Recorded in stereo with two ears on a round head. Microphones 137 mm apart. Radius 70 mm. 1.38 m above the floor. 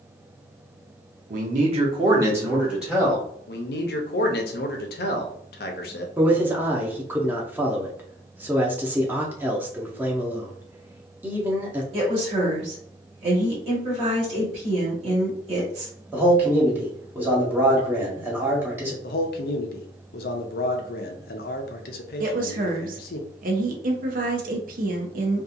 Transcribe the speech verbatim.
We need your coordinates in order to tell. We need your coordinates in order to tell, Tiger said. For with his eye he could not follow it, so as to see aught else than flame alone. Even as it was hers, and he improvised a paean in its. The whole community was on the broad grin, and our particip. The whole community was on the broad grin, and our participation. It was hers, and he improvised a paean in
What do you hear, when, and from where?
1.3 s a man speaking: 60° right (ahead or behind), 0.8 m; by 3.3 s 5° left (ahead or behind), 1.5 m
3.5 s a man speaking: 65° left (ahead or behind), 0.6 m
6.2 s a man speaking: 15° right (ahead or behind), 0.6 m
11.9 s a woman speaking: 35° right (ahead or behind), 1.3 m
16.1 s a man speaking: 15° right (ahead or behind), 1.2 m
19.0 s a man speaking: 65° left (ahead or behind), 0.6 m
22.2 s a woman speaking: 60° right (ahead or behind), 0.7 m